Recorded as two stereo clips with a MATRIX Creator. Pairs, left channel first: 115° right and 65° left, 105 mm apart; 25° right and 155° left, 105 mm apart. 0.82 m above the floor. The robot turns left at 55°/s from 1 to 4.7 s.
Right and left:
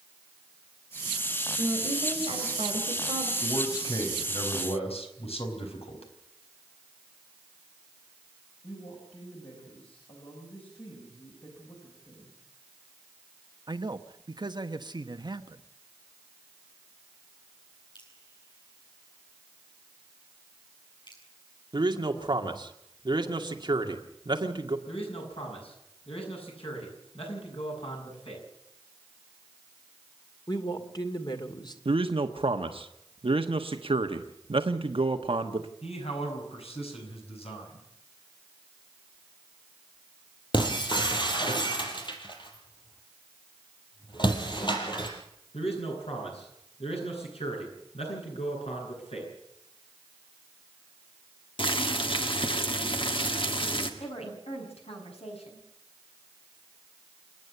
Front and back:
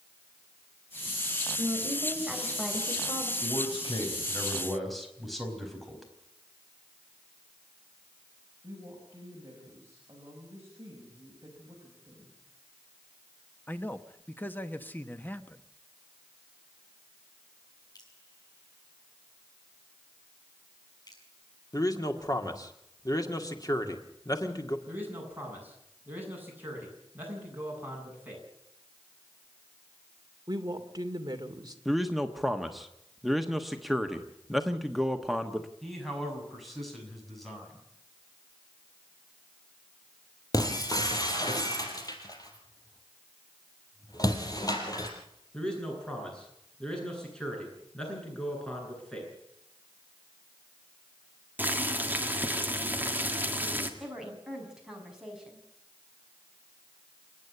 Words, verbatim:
Words came, nevertheless, with some difficulty. We walked in the meadows along the stream that waters them. I know, because I have seen it happen. There is no promise. There is no security. Nothing to go. There is no promise. There is no security. Nothing to go upon but faith. We walked in the meadows. There is no promise. There is no security. Nothing to go upon but. He, however, persists in his design. There is no promise. There is no security. Nothing to go upon but faith. They were in earnest conversation.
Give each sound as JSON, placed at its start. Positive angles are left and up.
{"t": 1.6, "sound": "a woman speaking", "azimuth_deg": 115, "distance_m": 4.0}
{"t": 3.4, "sound": "a man speaking", "azimuth_deg": -40, "distance_m": 4.5}
{"t": 8.6, "sound": "a woman speaking", "azimuth_deg": -140, "distance_m": 6.0}
{"t": 13.7, "sound": "a man speaking", "azimuth_deg": 45, "distance_m": 1.2}
{"t": 17.9, "sound": "dripping", "azimuth_deg": -70, "distance_m": 6.5}
{"t": 21.7, "sound": "a man speaking", "azimuth_deg": 30, "distance_m": 2.0}
{"t": 24.9, "sound": "a man speaking", "azimuth_deg": -130, "distance_m": 9.0}
{"t": 30.5, "sound": "a woman speaking", "azimuth_deg": -155, "distance_m": 2.5}
{"t": 31.9, "sound": "a man speaking", "azimuth_deg": 70, "distance_m": 1.2}
{"t": 35.8, "sound": "a man speaking", "azimuth_deg": -110, "distance_m": 6.5}
{"t": 40.5, "sound": "breaking glass", "azimuth_deg": -75, "distance_m": 4.0}
{"t": 45.5, "sound": "a man speaking", "azimuth_deg": -105, "distance_m": 9.5}
{"t": 51.6, "sound": "boiling", "azimuth_deg": -130, "distance_m": 1.9}
{"t": 54.0, "sound": "a woman speaking", "azimuth_deg": -115, "distance_m": 5.5}